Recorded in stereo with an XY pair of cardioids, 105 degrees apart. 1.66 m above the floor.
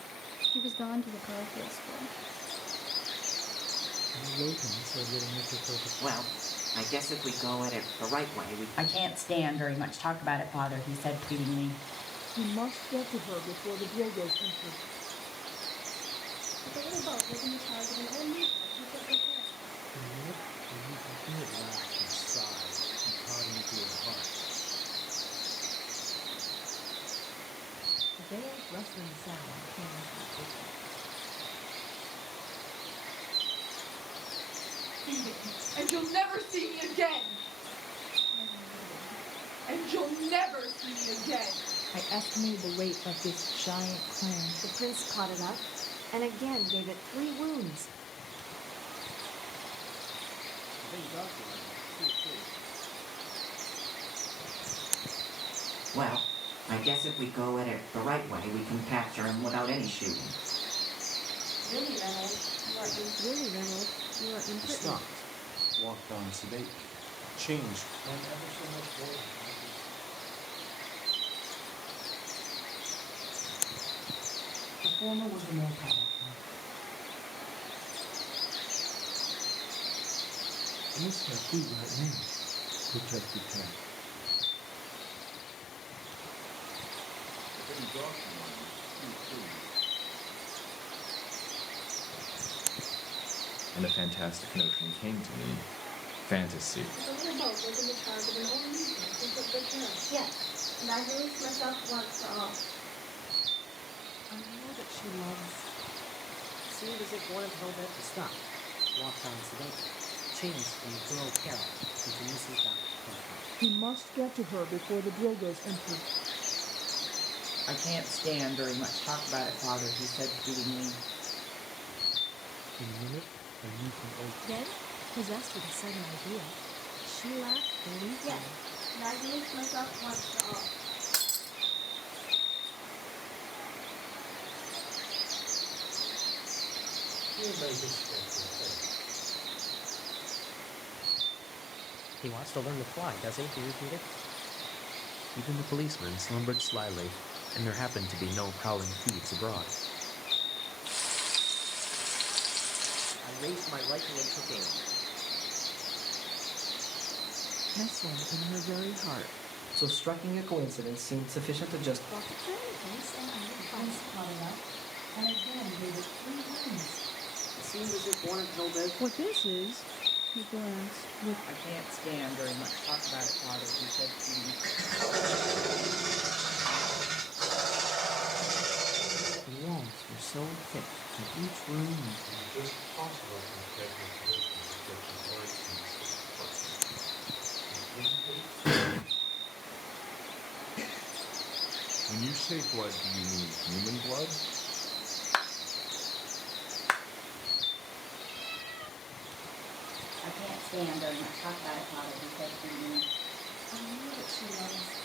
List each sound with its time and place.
0.5 s a woman speaking: 20° left, 1.1 m
4.1 s a man speaking: 20° right, 1.3 m
6.0 s a man speaking: 5° right, 3.5 m
8.8 s a woman speaking: 35° left, 3.5 m
12.4 s a woman speaking: 30° left, 1.0 m
16.6 s a woman speaking: 45° right, 4 m
19.9 s a man speaking: 45° right, 2 m
21.3 s a man speaking: 50° right, 1.7 m
28.2 s a woman speaking: 20° left, 2.0 m
35.1 s a shout: 70° right, 4 m
41.9 s a woman speaking: 55° left, 1.4 m
44.6 s a woman speaking: 65° right, 1.3 m
50.8 s a man speaking: 5° right, 2.5 m
55.9 s a man speaking: 60° right, 3.5 m
61.6 s a woman speaking: 25° left, 4.5 m
63.2 s a woman speaking: 20° right, 0.9 m
64.6 s a man speaking: 45° right, 2.5 m
68.0 s a man speaking: 50° right, 4.5 m
74.8 s a woman speaking: 15° right, 4 m
81.0 s a man speaking: 65° right, 1.5 m
87.6 s a man speaking: 65° right, 2 m
93.8 s a man speaking: 35° left, 1.8 m
97.0 s a woman speaking: 45° right, 5.5 m
100.1 s a woman speaking: 55° right, 5 m
104.3 s a woman speaking: 20° left, 1.8 m
106.7 s a man speaking: 35° left, 2.5 m
108.0 s a man speaking: 5° right, 2 m
113.6 s a woman speaking: 50° right, 0.7 m
117.7 s a woman speaking: 5° right, 3 m
122.8 s a man speaking: 60° right, 0.7 m
124.4 s a woman speaking: 35° right, 0.9 m
128.2 s a woman speaking: 40° right, 4.5 m
131.1 s breaking glass: 30° right, 3 m
137.4 s a man speaking: 60° right, 6 m
142.2 s a man speaking: 35° left, 0.8 m
145.4 s a man speaking: 25° left, 1.2 m
150.9 s frying: 5° left, 2.5 m
153.2 s a man speaking: 40° right, 1.9 m
157.8 s a woman speaking: 65° right, 0.5 m
159.8 s a man speaking: 55° right, 3 m
162.1 s a woman speaking: 50° left, 2.5 m
163.6 s a woman speaking: 65° right, 7.5 m
167.6 s a man speaking: 20° left, 3.5 m
169.0 s a woman speaking: 15° left, 0.7 m
171.5 s a woman speaking: 40° left, 2 m
174.6 s a drill: 50° right, 7 m
179.5 s a man speaking: 25° left, 1.8 m
182.3 s a man speaking: 50° right, 6 m
188.7 s breathing: 20° left, 0.7 m
190.8 s a gasp: 55° left, 1.7 m
192.1 s a man speaking: 10° left, 1.4 m
195.3 s a clap: 20° left, 1.7 m
198.2 s a cat meowing: 60° right, 7.5 m
200.2 s a woman speaking: 50° right, 3.5 m
203.7 s a woman speaking: 10° left, 4 m